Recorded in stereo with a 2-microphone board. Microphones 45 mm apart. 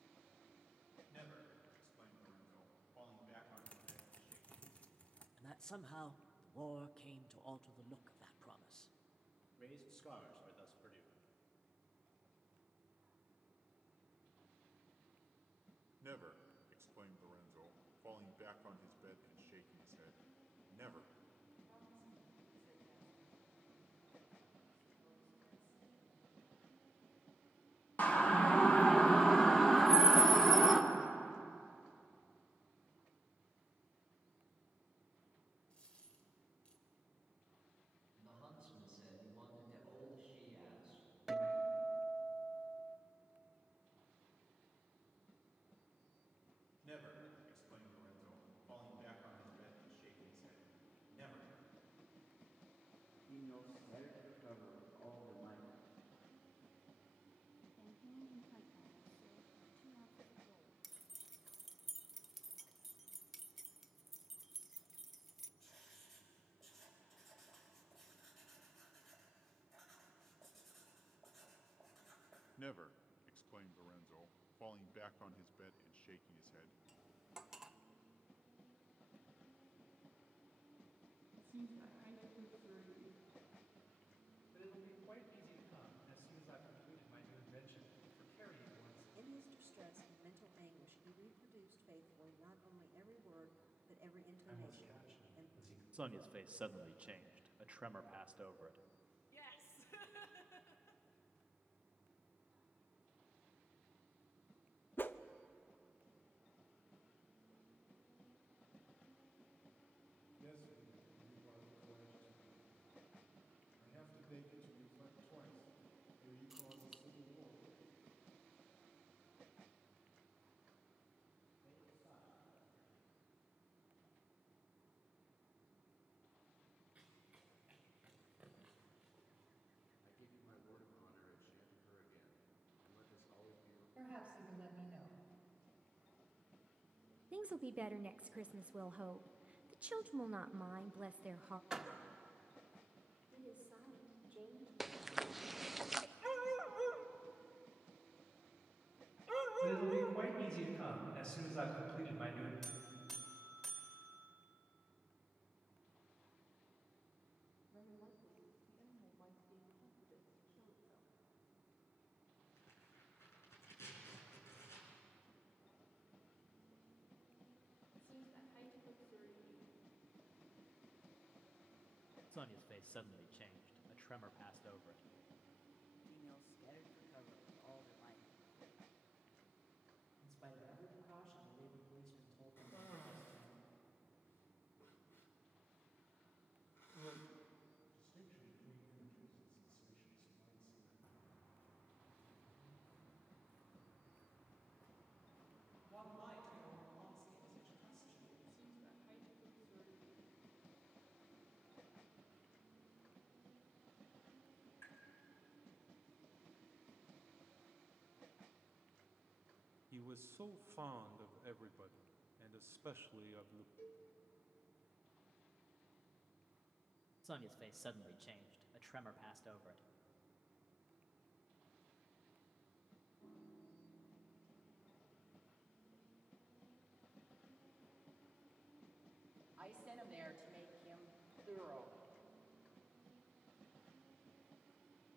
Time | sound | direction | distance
1.1 | a man speaking | 20° left (ahead or behind) | 5.5 m
3.6 | typing on a keyboard | 30° left (ahead or behind) | 1.1 m
5.4 | a man speaking | 15° left (ahead or behind) | 0.7 m
9.6 | a man speaking | 10° left (ahead or behind) | 2.5 m
16.0 | a man speaking | 70° right (ahead or behind) | 1.3 m
21.7 | a woman speaking | 30° left (ahead or behind) | 8.5 m
28.0 | a siren | 40° left (ahead or behind) | 2 m
35.7 | a dropped coin | 25° left (ahead or behind) | 3 m
38.2 | a man speaking | 15° right (ahead or behind) | 9.5 m
41.3 | a guitar | 5° right (ahead or behind) | 2 m
46.8 | a man speaking | 10° left (ahead or behind) | 6.5 m
53.1 | a man speaking | 50° left (ahead or behind) | 3.5 m
57.8 | a woman speaking | 25° left (ahead or behind) | 2.5 m
60.8 | keys jangling | 5° right (ahead or behind) | 0.6 m
65.6 | writing | 5° left (ahead or behind) | 5 m
72.6 | a man speaking | 30° left (ahead or behind) | 0.5 m
76.9 | cutlery clinking | 10° right (ahead or behind) | 0.6 m
81.4 | a woman speaking | 50° right (ahead or behind) | 2.5 m
84.5 | a man speaking | 50° left (ahead or behind) | 5.5 m
89.2 | a woman speaking | 55° right (ahead or behind) | 1.3 m
94.5 | a man speaking | 5° right (ahead or behind) | 6 m
95.9 | a man speaking | 25° right (ahead or behind) | 1.0 m
99.3 | laughter | 80° left | 1.9 m
105.0 | a whoosh | 50° left (ahead or behind) | 0.7 m
110.4 | a man speaking | 30° left (ahead or behind) | 6.5 m
116.5 | keys jangling | 5° right (ahead or behind) | 0.8 m
121.6 | a man speaking | 35° left (ahead or behind) | 8 m
127.0 | running footsteps | 30° right (ahead or behind) | 5.5 m
130.0 | a man speaking | 70° left (ahead or behind) | 3 m
133.9 | a woman speaking | 30° right (ahead or behind) | 7 m
137.3 | a woman speaking | 30° right (ahead or behind) | 0.8 m
141.7 | a door slam | 10° right (ahead or behind) | 1.5 m
143.3 | a woman speaking | 30° right (ahead or behind) | 3 m
144.8 | chewing | 5° right (ahead or behind) | 0.5 m
146.2 | a dog barking | 5° right (ahead or behind) | 1.4 m
149.6 | a man speaking | 15° left (ahead or behind) | 9 m
152.6 | a buzzer | 5° left (ahead or behind) | 2.5 m
157.7 | a woman speaking | 45° left (ahead or behind) | 2 m
162.6 | tearing paper | 80° left | 5.5 m
167.9 | a woman speaking | 35° left (ahead or behind) | 4.5 m
172.3 | a man speaking | 25° left (ahead or behind) | 0.8 m
175.9 | a man speaking | 60° left (ahead or behind) | 1.4 m
180.2 | a man speaking | 10° left (ahead or behind) | 3 m
182.6 | a cough | 65° left (ahead or behind) | 4.5 m
187.9 | a man speaking | 25° left (ahead or behind) | 5.5 m
191.0 | footsteps | 45° left (ahead or behind) | 3.5 m
195.8 | a woman speaking | 10° left (ahead or behind) | 8 m
198.4 | a woman speaking | 10° right (ahead or behind) | 4.5 m
204.8 | tapping | 70° left (ahead or behind) | 5 m
209.9 | a man speaking | 65° right (ahead or behind) | 0.9 m
213.8 | a cowbell | 65° left (ahead or behind) | 3 m
217.2 | a man speaking | centre (ahead or behind) | 1.1 m
223.2 | a piano | 60° left (ahead or behind) | 3 m
229.6 | a woman speaking | 20° right (ahead or behind) | 3 m